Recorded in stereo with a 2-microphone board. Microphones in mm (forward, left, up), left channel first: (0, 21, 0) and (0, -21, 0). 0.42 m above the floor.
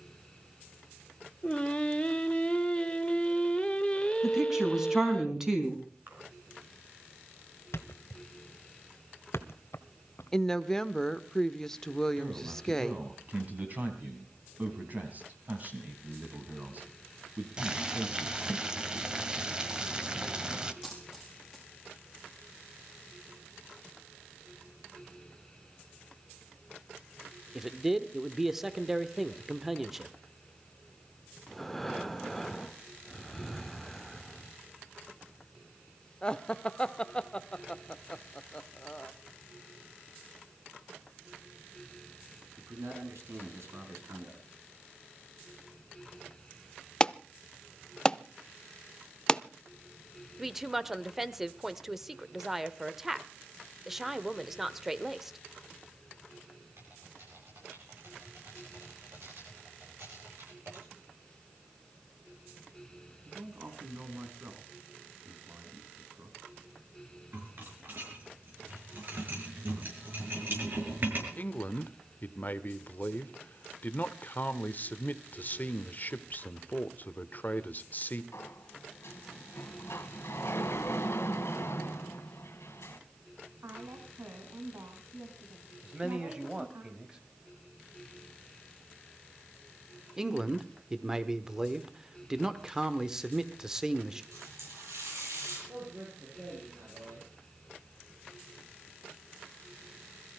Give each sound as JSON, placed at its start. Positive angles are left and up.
{"t": 1.4, "sound": "singing", "side_deg": 25, "distance_m": 1.2}
{"t": 4.2, "sound": "a woman speaking", "side_deg": -15, "distance_m": 4.5}
{"t": 6.1, "sound": "a splash", "side_deg": -50, "distance_m": 4.5}
{"t": 7.7, "sound": "a thud", "side_deg": 65, "distance_m": 0.9}
{"t": 10.3, "sound": "a woman speaking", "side_deg": 10, "distance_m": 0.7}
{"t": 12.2, "sound": "a man speaking", "side_deg": -35, "distance_m": 2.5}
{"t": 17.6, "sound": "boiling", "side_deg": -15, "distance_m": 1.6}
{"t": 20.8, "sound": "a dropped coin", "side_deg": -10, "distance_m": 4.5}
{"t": 27.6, "sound": "a man speaking", "side_deg": -5, "distance_m": 0.8}
{"t": 31.5, "sound": "breathing", "side_deg": 5, "distance_m": 0.5}
{"t": 36.2, "sound": "laughter", "side_deg": 20, "distance_m": 0.8}
{"t": 42.6, "sound": "a man speaking", "side_deg": -75, "distance_m": 5.0}
{"t": 47.0, "sound": "an alarm", "side_deg": 20, "distance_m": 0.5}
{"t": 50.4, "sound": "a woman speaking", "side_deg": -10, "distance_m": 1.0}
{"t": 56.8, "sound": "typing on a keyboard", "side_deg": -70, "distance_m": 8.0}
{"t": 63.2, "sound": "a man speaking", "side_deg": -50, "distance_m": 4.5}
{"t": 67.3, "sound": "a rattle", "side_deg": -50, "distance_m": 6.0}
{"t": 71.3, "sound": "a man speaking", "side_deg": 40, "distance_m": 0.9}
{"t": 78.3, "sound": "a sliding door", "side_deg": 65, "distance_m": 1.5}
{"t": 83.6, "sound": "a woman speaking", "side_deg": -75, "distance_m": 3.0}
{"t": 85.8, "sound": "a man speaking", "side_deg": -20, "distance_m": 2.0}
{"t": 90.2, "sound": "a man speaking", "side_deg": -15, "distance_m": 1.0}
{"t": 94.3, "sound": "a running tap", "side_deg": -80, "distance_m": 7.5}
{"t": 95.7, "sound": "a man speaking", "side_deg": -70, "distance_m": 9.5}